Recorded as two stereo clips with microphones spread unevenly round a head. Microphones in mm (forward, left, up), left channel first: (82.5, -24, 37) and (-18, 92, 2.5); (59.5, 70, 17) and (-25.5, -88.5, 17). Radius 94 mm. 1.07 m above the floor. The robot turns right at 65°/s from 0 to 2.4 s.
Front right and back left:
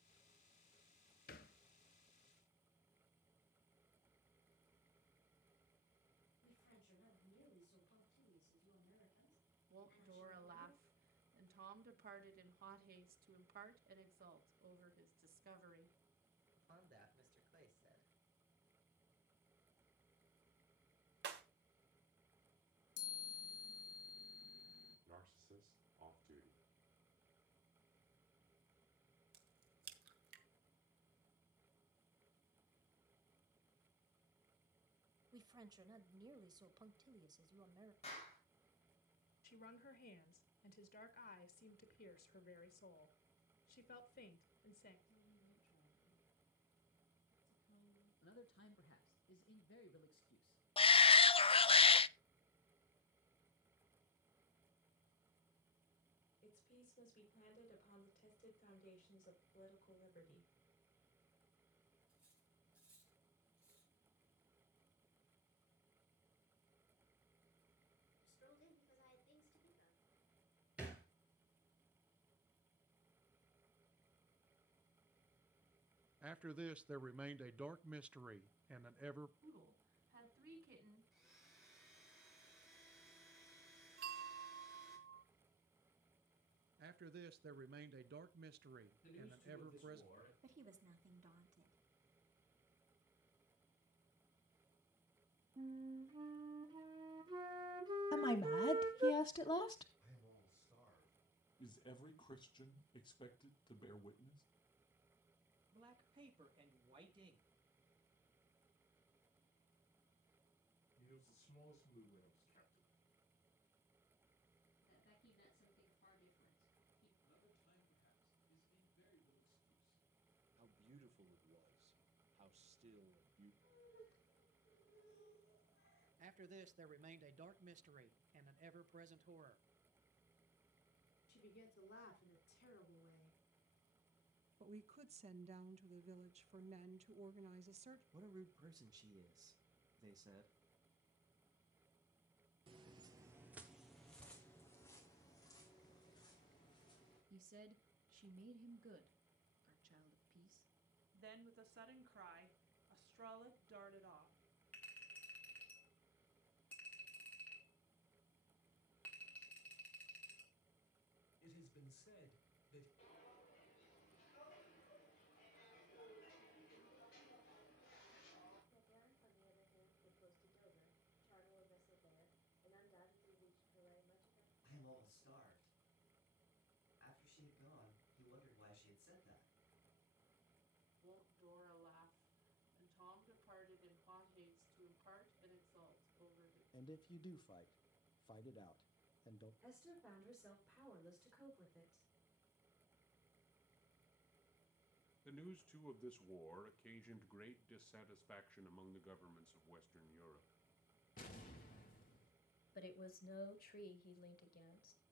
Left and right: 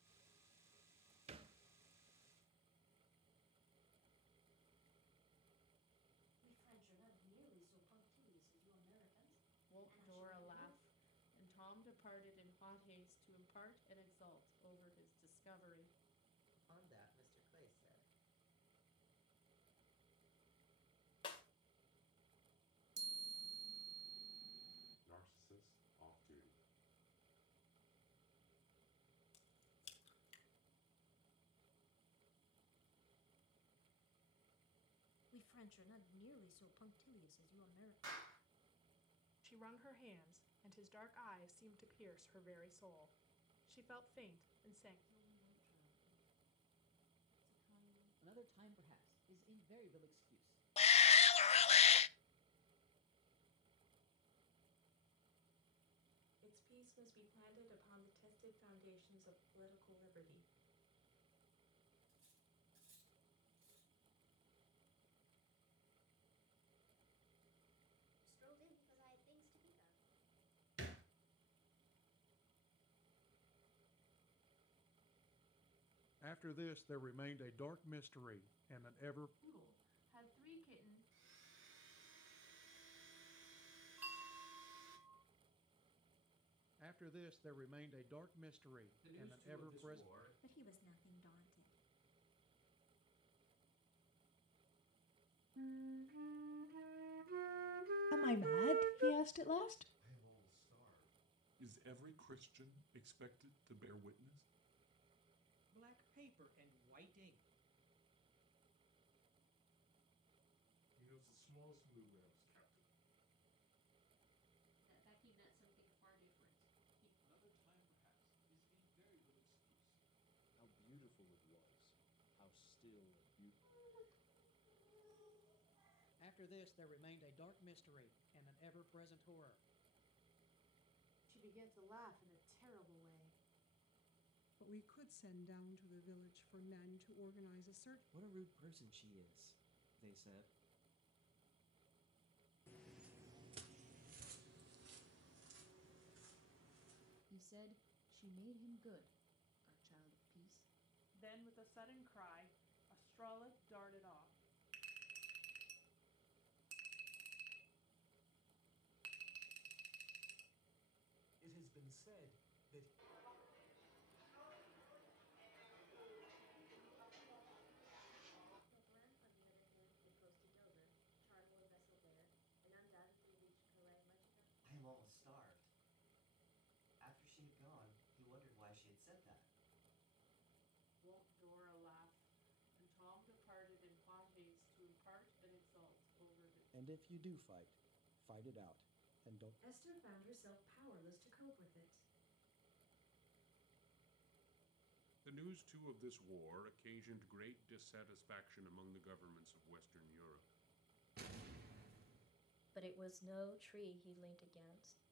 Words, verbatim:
We French are not nearly so punctilious as you Americans. Woke Dora laugh, and Tom departed in hot haste to impart and exult over his discovery. On that, Mister Clay said, Narcissus off duty. We French are not nearly so punctilious as you Americans. She wrung her hands, and his dark eyes seemed to pierce her very soul. She felt faint and sank. Another time, perhaps, is invariable excuse. Its peace must be planted upon the tested foundations of political liberty. Strove in because I had things to think of. After this, there remained a dark mystery and an ever poodle had three kittens. After this, there remained a dark mystery and an ever-present. But he was nothing daunted. Am I mad? He asked at last. I'm all starved. Is every Christian expected to bear witness? Black paper and white ink. He was the smallest blue whales, Captain. That Becky meant something far different. Another time, perhaps, is invariable excuse. How beautiful it was. How still and beautiful. After this, there remained a dark mystery and an ever-present horror. She began to laugh in a terrible way. But we could send down to the village for men to organize a search. What a rude person she is, they said. He said she made him good, our child of peace. Then, with a sudden cry, Estrella darted off. It has been said that I'm almost starved. After she had gone, he wondered why she had said that. Won't Dora laugh? And Tom departed in hot haste to impart and exult over it. And if you do fight, fight it out. And don't. Esther found herself powerless to cope with it. The news, too, of this war occasioned great dissatisfaction among the governments of Western Europe. But it was no tree he leaned against.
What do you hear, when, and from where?
1.3 s a thud: 65° right, 0.7 m; by 1.6 s 50° right, 0.7 m
6.4 s a woman speaking: 70° right, 6.5 m
9.7 s a woman speaking: 120° left, 1.9 m
16.6 s a man speaking: 175° left, 3.5 m
21.2 s breaking glass: 125° left, 1.8 m
23.0 s a chime: 70° right, 2.5 m
25.1 s a man speaking: 115° left, 2.5 m
29.3 s a crack: 115° left, 1.3 m
35.3 s a woman speaking: 70° left, 1.6 m
38.0 s a clap: 105° right, 7.5 m
39.4 s a woman speaking: 30° right, 1.8 m
45.1 s a woman speaking: 100° right, 9.5 m
48.2 s a man speaking: 65° right, 1.1 m
50.8 s a shout: 5° left, 0.5 m
56.4 s a woman speaking: 95° right, 4.5 m
62.1 s cutlery clinking: 145° right, 5.5 m
68.2 s a woman speaking: 80° right, 3.5 m
70.8 s a thud: 140° right, 2.5 m
76.2 s a man speaking: 115° left, 0.5 m
79.4 s a woman speaking: 160° left, 6 m
81.1 s a blender: 135° right, 1.8 m
84.0 s a bell: 160° left, 0.7 m
86.8 s a man speaking: 155° left, 0.6 m
89.0 s a man speaking: 95° right, 9 m
90.4 s a woman speaking: 105° left, 2 m
95.6 s a flute: 160° right, 0.9 m
98.1 s a woman speaking: 10° left, 1.0 m
100.0 s a man speaking: 150° right, 6 m
101.6 s a man speaking: 115° right, 1.7 m
105.7 s a man speaking: 165° right, 1.8 m
111.0 s a man speaking: 105° right, 8 m
114.8 s a woman speaking: 85° right, 8.5 m
117.2 s a man speaking: 75° right, 8 m
120.6 s a man speaking: 120° left, 1.3 m
123.6 s laughter: 60° right, 8.5 m
126.2 s a man speaking: 115° left, 1.0 m
131.3 s a woman speaking: 40° right, 3.5 m
134.6 s a woman speaking: 95° left, 1.0 m
138.1 s a man speaking: 175° right, 1.0 m
142.7 s footsteps: 115° left, 1.1 m; by 147.2 s 110° right, 4 m
147.3 s a woman speaking: 170° left, 1.5 m
151.1 s a woman speaking: 140° left, 2.0 m
154.7 s a clink: 130° right, 1.5 m
161.4 s a man speaking: 45° right, 2.5 m
163.0 s footsteps: 105° right, 9 m; by 168.6 s 75° right, 7.5 m
168.7 s a woman speaking: 120° right, 4.5 m
174.6 s a man speaking: 70° right, 9.5 m
181.0 s a woman speaking: 170° right, 6 m
186.7 s a man speaking: 105° right, 0.8 m
189.6 s a woman speaking: 145° right, 4 m
195.2 s a man speaking: 135° right, 1.1 m
201.2 s an explosion: 95° right, 1.8 m
202.8 s a woman speaking: 25° right, 1.8 m